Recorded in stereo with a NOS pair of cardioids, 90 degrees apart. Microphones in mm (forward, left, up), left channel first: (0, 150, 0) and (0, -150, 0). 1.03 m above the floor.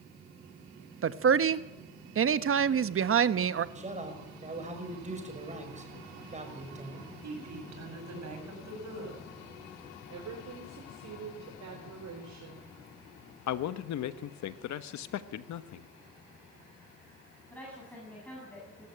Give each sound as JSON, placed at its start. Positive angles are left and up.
{"t": 1.0, "sound": "a woman speaking", "azimuth_deg": -45, "distance_m": 1.1}
{"t": 3.8, "sound": "a man speaking", "azimuth_deg": -25, "distance_m": 6.0}
{"t": 7.2, "sound": "a woman speaking", "azimuth_deg": -65, "distance_m": 7.5}
{"t": 10.1, "sound": "a woman speaking", "azimuth_deg": -70, "distance_m": 4.0}
{"t": 13.5, "sound": "a man speaking", "azimuth_deg": 70, "distance_m": 1.3}
{"t": 17.5, "sound": "a woman speaking", "azimuth_deg": 5, "distance_m": 7.5}